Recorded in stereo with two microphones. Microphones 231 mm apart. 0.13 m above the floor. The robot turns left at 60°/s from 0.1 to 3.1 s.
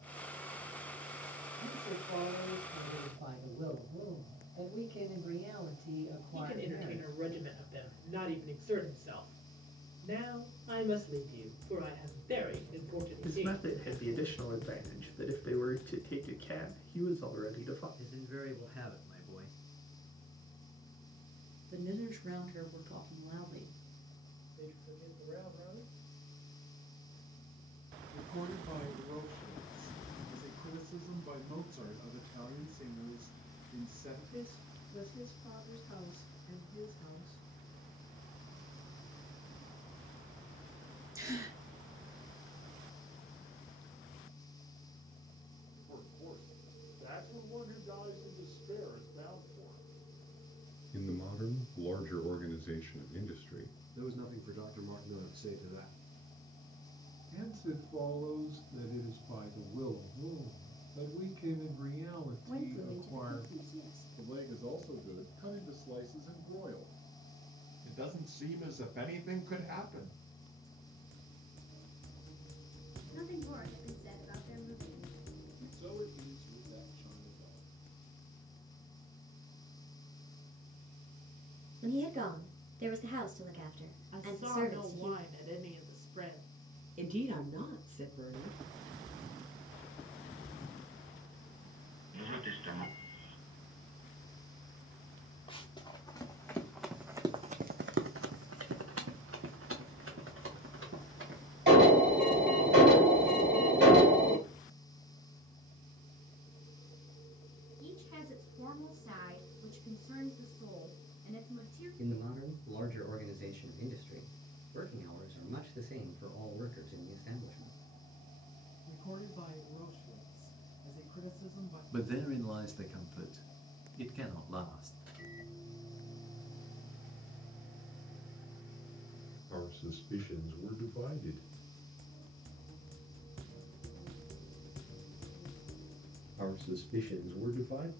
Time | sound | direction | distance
1.6 | a man speaking | 35° right | 3 m
6.3 | a woman speaking | 40° right (ahead or behind) | 2.5 m
13.2 | a man speaking | 10° left (ahead or behind) | 1.3 m
18.0 | a man speaking | 5° right (ahead or behind) | 1.4 m
21.7 | a woman speaking | 40° right (ahead or behind) | 2 m
24.6 | a man speaking | 10° right (ahead or behind) | 2 m
28.1 | a man speaking | 40° right (ahead or behind) | 1.9 m
34.3 | a woman speaking | 5° left (ahead or behind) | 2 m
41.1 | a gasp | 15° right (ahead or behind) | 1.0 m
45.9 | a man speaking | 20° right (ahead or behind) | 2.5 m
50.9 | a man speaking | 10° left (ahead or behind) | 1.7 m
54.0 | a man speaking | 20° right (ahead or behind) | 1.1 m
57.3 | a man speaking | 15° right (ahead or behind) | 1.4 m
62.5 | a woman speaking | 10° right (ahead or behind) | 1.2 m
64.2 | a man speaking | 15° right (ahead or behind) | 1.4 m
67.8 | a man speaking | 45° right (ahead or behind) | 1.8 m
73.1 | a woman speaking | 40° left (ahead or behind) | 1.7 m
75.8 | a man speaking | 25° right (ahead or behind) | 1.5 m
81.8 | a woman speaking | 35° right (ahead or behind) | 1.7 m
84.1 | a woman speaking | 30° right (ahead or behind) | 1.2 m
87.0 | a woman speaking | 30° right (ahead or behind) | 1.3 m
92.1 | a man speaking | 35° right (ahead or behind) | 1.3 m
95.5 | running footsteps | 20° left (ahead or behind) | 1.3 m
101.7 | an alarm | 45° right (ahead or behind) | 2.5 m
107.8 | a woman speaking | 15° right (ahead or behind) | 1.7 m
112.0 | a man speaking | 40° right (ahead or behind) | 1.6 m
118.9 | a man speaking | 25° left (ahead or behind) | 1.7 m
121.9 | a man speaking | 5° right (ahead or behind) | 1.1 m
125.0 | a microwave | 5° right (ahead or behind) | 1.7 m
129.5 | a man speaking | 10° left (ahead or behind) | 1.8 m
136.4 | a man speaking | 40° right (ahead or behind) | 2.0 m